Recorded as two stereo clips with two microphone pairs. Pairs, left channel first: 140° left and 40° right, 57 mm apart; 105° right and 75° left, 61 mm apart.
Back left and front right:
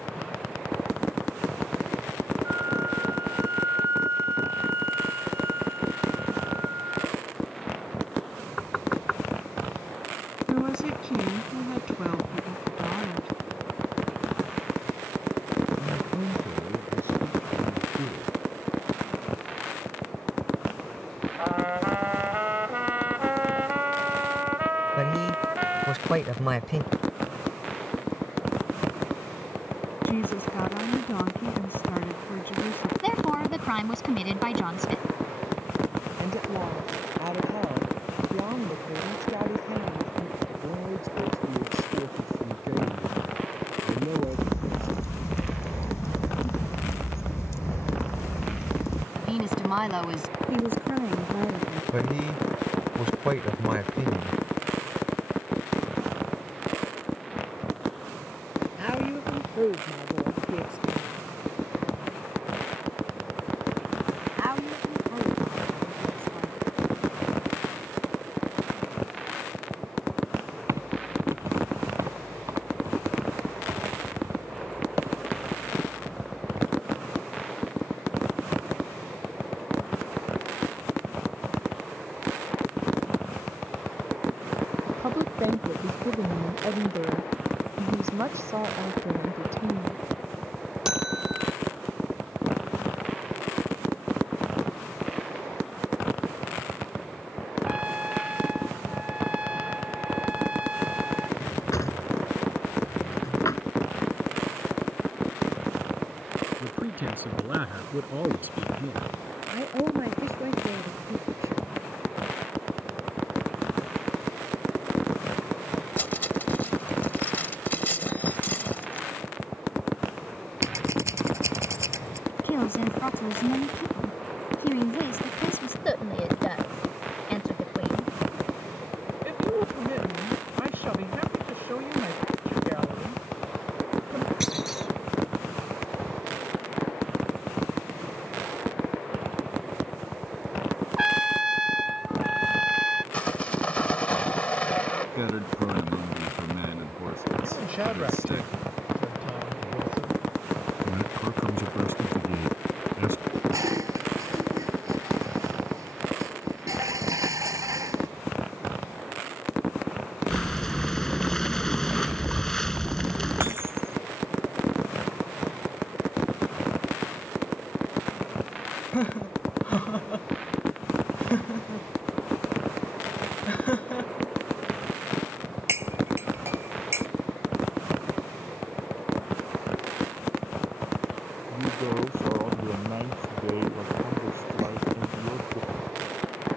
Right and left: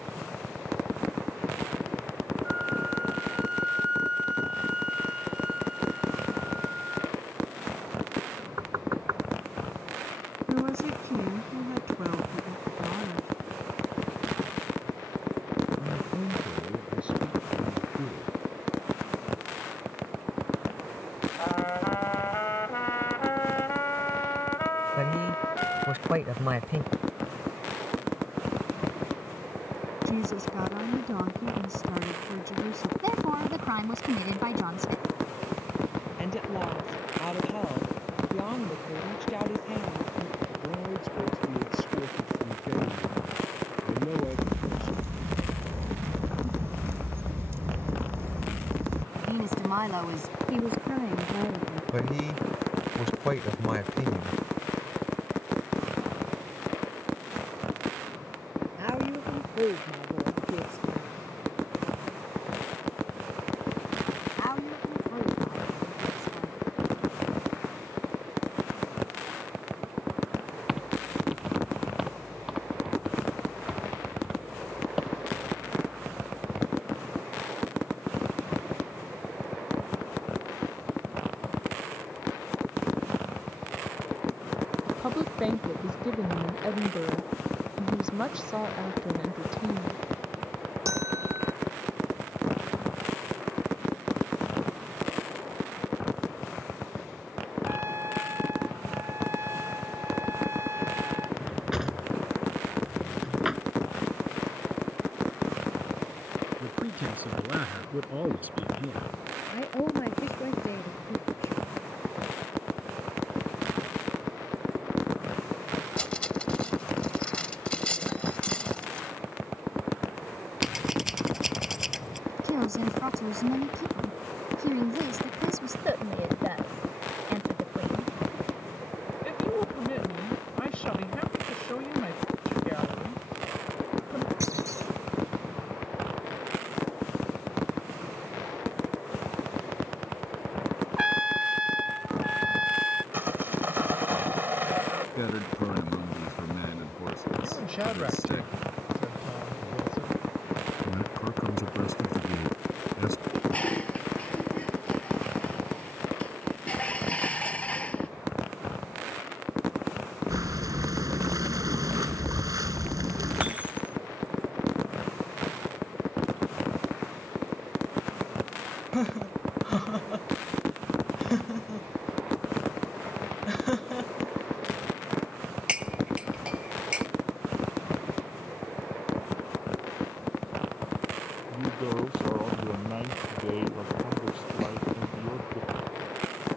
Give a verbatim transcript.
There was a king who had twelve little daughters. My uncle has become good. But he was quite of my opinion. Jesus got on the donkey and started for Jerusalem. Therefore, the crime was committed by John Smith. And at last, out of hell, the onlooker reached out his hand and took the words which he had spoken from David. The Lord Venus de Milo was... He was crying violently. But he was quite of my opinion. Now you've improved, my lord, he exclaimed. Now you've improved, my lord, he exclaimed. A public banquet was given him in Edinburgh, and he was much sought after and entertained. The pretense of the latter would always be in hand. I owe my Fishwife Day to the prefecture. Kills and throttles many people. Hearing this, the prince was... Certainly it does, answered the queen. If you will permit me, I shall be happy to show you my picture gallery. Come Scattered prone among thee for man and horses. You and Shadrach, Jacob, said Tom to Wilson. When that car comes abreast of the gate, ask... You girls are on your ninth day of humble strife and your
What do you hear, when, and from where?
2.5 s a flute: straight ahead
8.6 s knocking: 55° left
10.5 s a woman speaking: 35° left
15.8 s a man speaking: 5° left
21.4 s a trumpet: 85° right
25.0 s a man speaking: 50° left
30.1 s a woman speaking: 95° left
33.0 s a woman speaking: 55° left
36.2 s a woman speaking: 25° right
40.5 s a man speaking: 20° right
44.2 s a crack: 115° left
49.1 s a woman speaking: 35° left
50.5 s a woman speaking: 10° left
51.9 s a man speaking: 5° right
58.8 s a woman speaking: 30° left
64.4 s a woman speaking: 85° right
70.7 s typing on a keyboard: 10° right
84.9 s a woman speaking: 5° right
90.8 s a bell: 40° left
97.6 s a trumpet: 30° left
101.4 s a drawer: 155° left
106.6 s a man speaking: 15° left
109.5 s a woman speaking: 65° right
116.0 s cutlery clinking: 175° right
120.6 s scissors: 10° right
122.3 s a woman speaking: 95° left
125.8 s a woman speaking: 75° left
129.2 s a woman speaking: 50° right
134.4 s a clunk: 45° left
141.0 s a trumpet: 20° left
143.1 s sawing: 90° left
145.2 s a man speaking: 75° right
147.4 s a man speaking: 10° left
150.8 s a man speaking: 80° right
153.3 s dishes clattering: 40° right
160.3 s breathing: 60° left
163.4 s breaking glass: 5° left
168.9 s laughter: 170° left
175.7 s cutlery clinking: straight ahead
181.5 s a woman speaking: straight ahead
184.6 s a snare drum: 15° right